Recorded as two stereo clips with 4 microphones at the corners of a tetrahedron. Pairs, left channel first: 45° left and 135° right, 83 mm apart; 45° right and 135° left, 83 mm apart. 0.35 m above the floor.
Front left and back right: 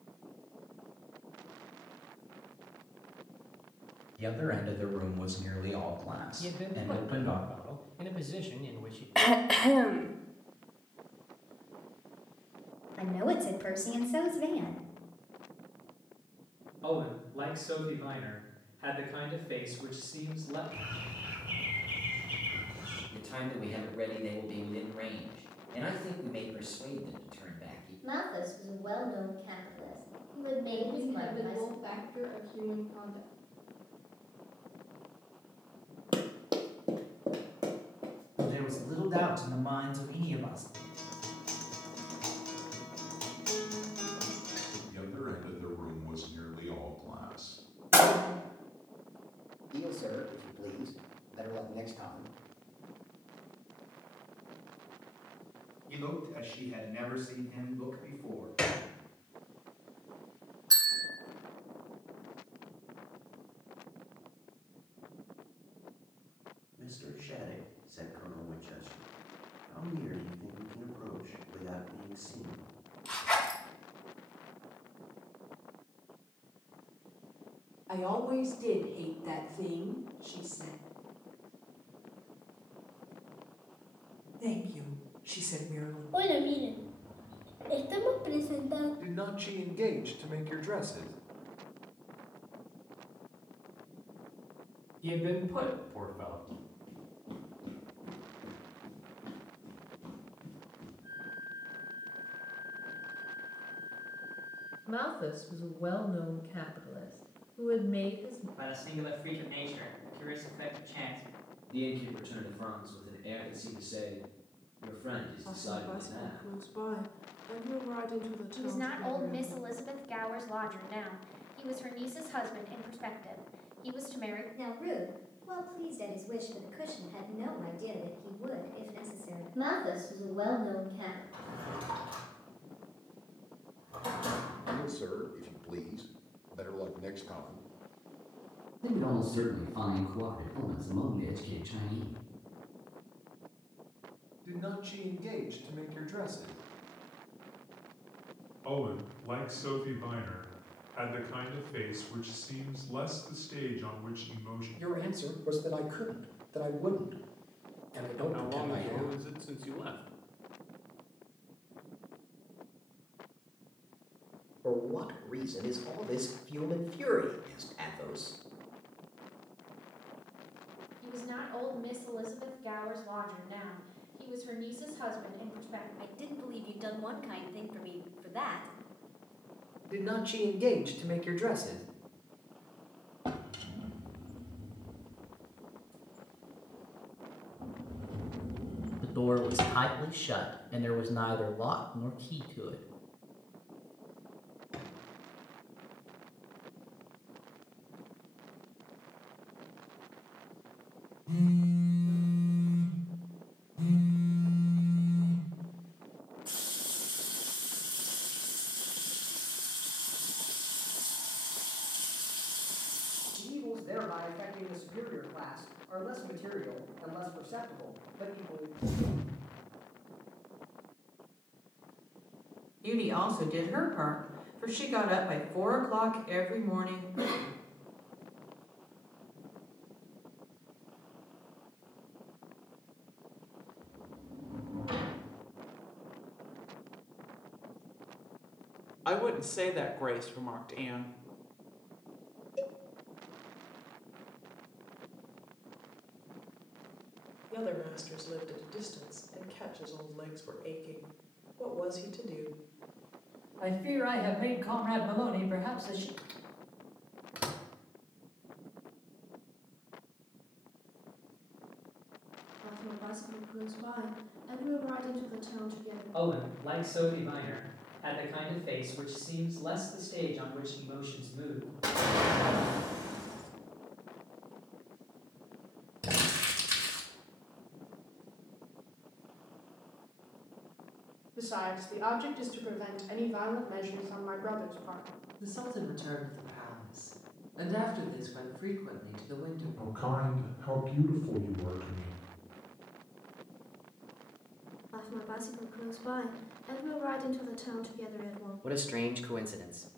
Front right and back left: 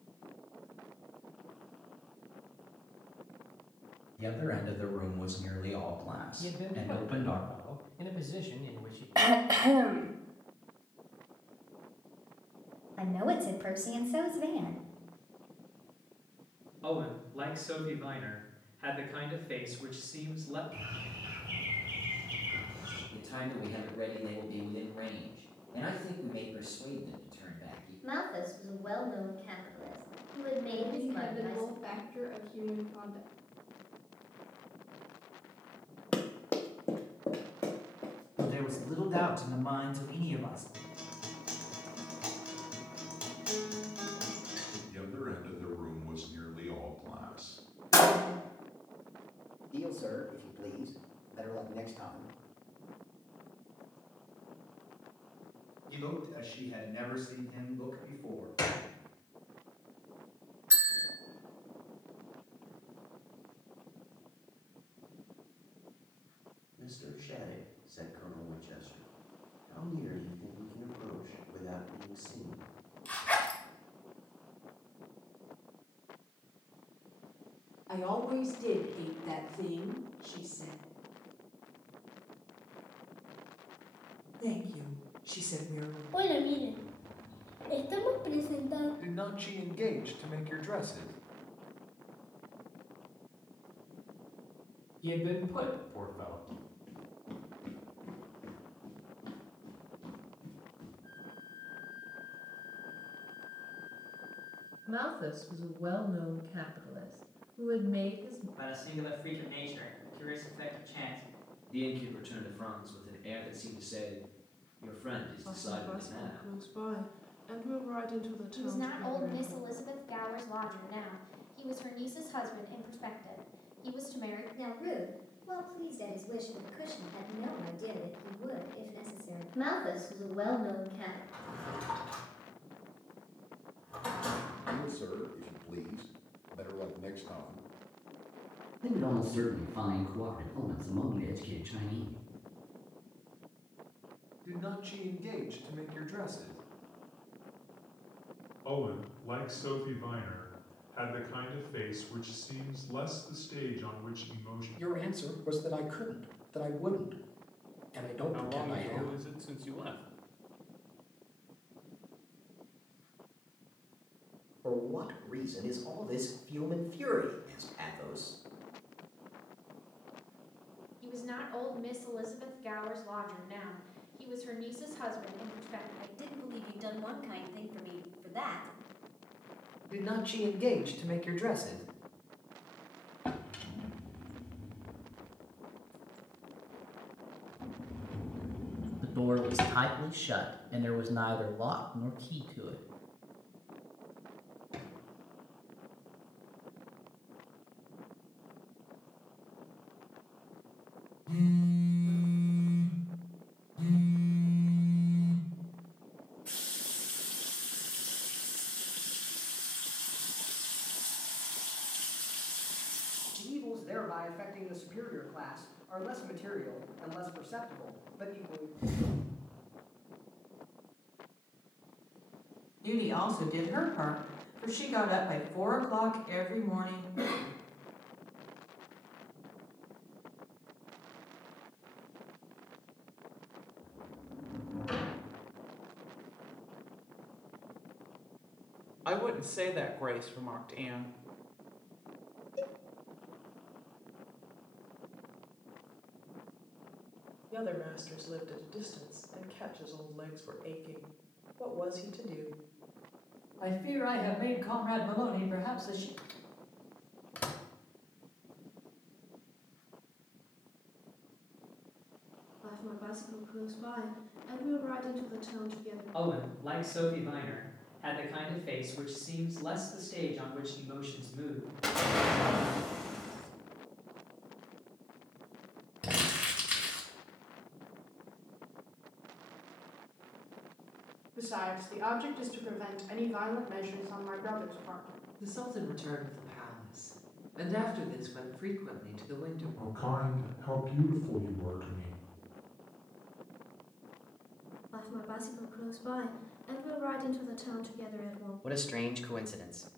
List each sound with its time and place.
4.2 s a man speaking: 55° right, 2.0 m; by 7.4 s 120° right, 3 m
6.4 s a man speaking: 35° right, 1.3 m
9.2 s throat clearing: 130° left, 0.6 m
13.0 s a woman speaking: 115° left, 1.3 m
16.8 s a man speaking: 155° right, 3.5 m
20.7 s a bird: 165° left, 2.5 m
23.1 s a man speaking: 35° right, 2.5 m
28.0 s a woman speaking: 120° right, 3.5 m
30.7 s a woman speaking: 125° right, 2.5 m
36.1 s running footsteps: 125° right, 0.8 m; by 39.3 s 85° right, 3.5 m
38.4 s a man speaking: 95° right, 3 m
40.7 s a guitar: 100° left, 1.4 m
44.9 s a man speaking: 165° right, 2.5 m
47.9 s a door slam: 75° right, 1.4 m
49.7 s a man speaking: 105° right, 3.5 m
55.9 s a man speaking: 65° right, 3 m
58.6 s a gunshot: 30° right, 0.7 m
60.7 s a bell: 170° right, 1.8 m
66.8 s a man speaking: 75° right, 3.5 m
73.0 s a zipper: 25° right, 1.4 m
77.9 s a woman speaking: 80° right, 3 m
84.4 s a woman speaking: 70° right, 2.5 m
86.1 s a child speaking: 85° right, 1.2 m
89.0 s a man speaking: 95° right, 1.0 m
95.0 s a man speaking: 75° right, 3 m
96.5 s footsteps: 150° right, 2.5 m; by 100.9 s 55° right, 3.5 m
101.0 s a flute: 65° right, 3.5 m
104.9 s a woman speaking: 105° left, 1.5 m
108.6 s a man speaking: 85° right, 4 m
111.7 s a man speaking: 135° right, 2 m
115.5 s a woman speaking: 15° left, 1.0 m
118.5 s a woman speaking: 50° right, 1.9 m
124.5 s a woman speaking: 75° right, 3.5 m
129.6 s a woman speaking: 120° right, 3 m
131.3 s a drawer: 120° right, 3 m
134.6 s a man speaking: 60° right, 1.4 m
138.8 s a man speaking: straight behind, 3.5 m
144.4 s a man speaking: 175° right, 2 m
148.7 s a man speaking: 75° right, 3.5 m
154.8 s a man speaking: 125° right, 1.7 m
158.3 s a man speaking: 175° right, 0.9 m
164.6 s a man speaking: 150° left, 1.6 m
171.0 s a woman speaking: 130° right, 3 m
176.0 s a woman speaking: 160° left, 1.2 m
179.9 s a man speaking: 90° right, 1.3 m
183.2 s a drawer: 115° right, 0.7 m
189.0 s a man speaking: 100° left, 1.2 m
194.7 s a drawer: 155° left, 1.4 m
201.3 s a phone buzzing: 80° right, 2 m
206.4 s a running tap: 120° right, 3.5 m
213.4 s a man speaking: 140° right, 1.4 m
218.8 s a thud: straight behind, 3 m
222.8 s a woman speaking: 75° right, 1.8 m
227.2 s a cough: 95° right, 3.5 m
233.8 s a sliding door: 130° right, 0.6 m
239.1 s a woman speaking: 120° left, 0.8 m
242.6 s a cowbell: 50° right, 0.6 m
247.5 s a woman speaking: 130° left, 1.4 m
253.6 s a man speaking: 75° right, 2.5 m
256.2 s a microwave: 85° right, 0.7 m
262.6 s a woman speaking: 125° right, 3.5 m
266.1 s a man speaking: 145° right, 2 m
271.8 s an explosion: 135° right, 1.4 m
276.0 s crumpling: 165° right, 1.7 m
281.4 s a woman speaking: 175° right, 2.0 m
285.4 s a woman speaking: 150° right, 3 m
289.8 s a man speaking: 70° right, 1.6 m
294.9 s a woman speaking: 5° right, 1.2 m
298.6 s a man speaking: 110° right, 0.8 m